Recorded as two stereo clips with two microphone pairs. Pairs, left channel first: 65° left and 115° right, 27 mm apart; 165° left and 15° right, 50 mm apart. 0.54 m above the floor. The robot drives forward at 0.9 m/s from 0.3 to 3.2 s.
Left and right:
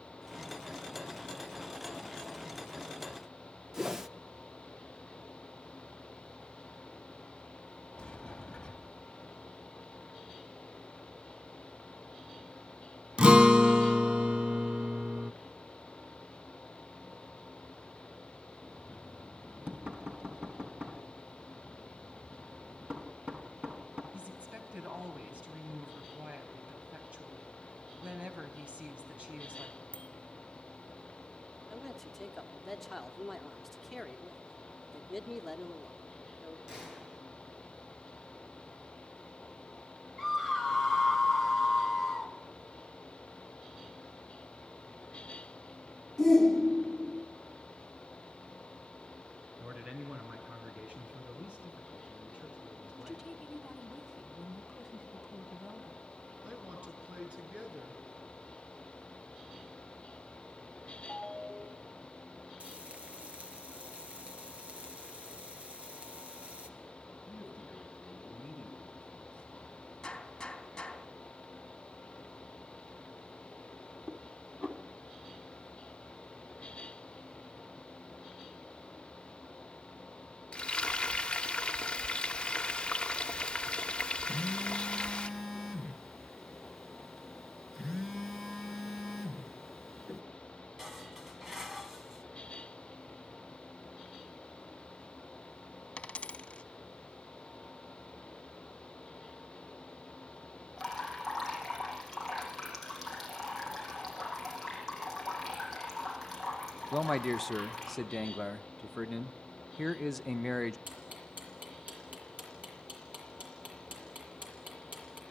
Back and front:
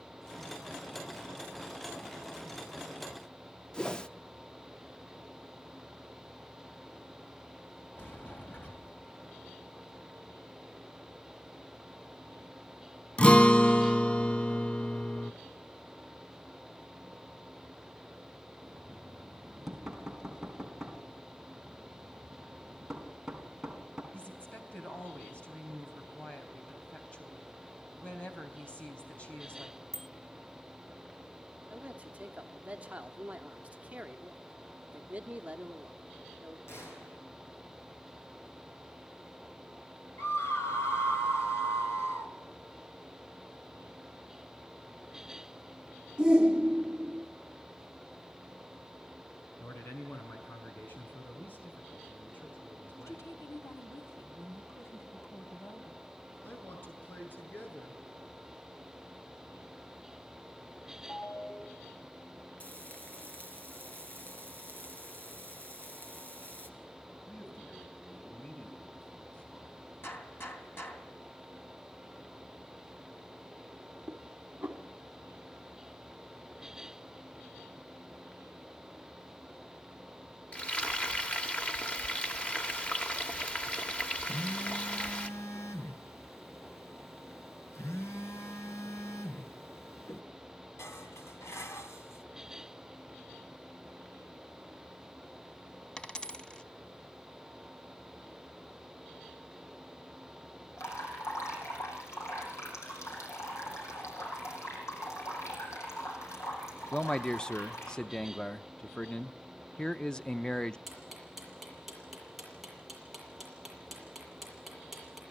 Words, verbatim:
Take up the dead child in my arms to carry it, and bid me let him alone. No. Nor did anyone in my congregation feel the least difficulty in the church meetings. Did you take anybody with you when you put into the court of elder? I want to play together. Well, my dear sir, said Danglars to Ferdinand, here is a marriage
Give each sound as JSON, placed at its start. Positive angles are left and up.
{"t": 3.7, "sound": "a whoosh", "azimuth_deg": -155, "distance_m": 0.7}
{"t": 8.0, "sound": "a sliding door", "azimuth_deg": 120, "distance_m": 2.5}
{"t": 13.2, "sound": "a guitar", "azimuth_deg": -135, "distance_m": 0.6}
{"t": 18.6, "sound": "knocking", "azimuth_deg": -100, "distance_m": 4.5}
{"t": 24.1, "sound": "a woman speaking", "azimuth_deg": -135, "distance_m": 4.0}
{"t": 29.9, "sound": "a bicycle bell", "azimuth_deg": 85, "distance_m": 2.0}
{"t": 31.7, "sound": "a man speaking", "azimuth_deg": -5, "distance_m": 1.2}
{"t": 36.7, "sound": "a gunshot", "azimuth_deg": -175, "distance_m": 9.5}
{"t": 40.2, "sound": "a scream", "azimuth_deg": 165, "distance_m": 3.5}
{"t": 46.2, "sound": "a shout", "azimuth_deg": 15, "distance_m": 1.2}
{"t": 49.6, "sound": "a man speaking", "azimuth_deg": -150, "distance_m": 5.0}
{"t": 53.0, "sound": "a woman speaking", "azimuth_deg": 170, "distance_m": 4.0}
{"t": 56.4, "sound": "a man speaking", "azimuth_deg": -145, "distance_m": 6.0}
{"t": 61.1, "sound": "a ringtone", "azimuth_deg": 140, "distance_m": 2.0}
{"t": 62.6, "sound": "frying", "azimuth_deg": -140, "distance_m": 2.5}
{"t": 67.2, "sound": "a man speaking", "azimuth_deg": 110, "distance_m": 5.5}
{"t": 70.0, "sound": "a gunshot", "azimuth_deg": 130, "distance_m": 3.0}
{"t": 74.1, "sound": "dishes clattering", "azimuth_deg": -75, "distance_m": 3.5}
{"t": 80.5, "sound": "frying", "azimuth_deg": 105, "distance_m": 1.9}
{"t": 84.3, "sound": "a phone buzzing", "azimuth_deg": 165, "distance_m": 3.0}
{"t": 90.8, "sound": "dishes clattering", "azimuth_deg": 170, "distance_m": 2.5}
{"t": 96.0, "sound": "a dropped coin", "azimuth_deg": 95, "distance_m": 0.8}
{"t": 100.8, "sound": "dripping", "azimuth_deg": 160, "distance_m": 8.5}
{"t": 106.9, "sound": "a man speaking", "azimuth_deg": 140, "distance_m": 0.6}
{"t": 110.9, "sound": "ticking", "azimuth_deg": -100, "distance_m": 7.5}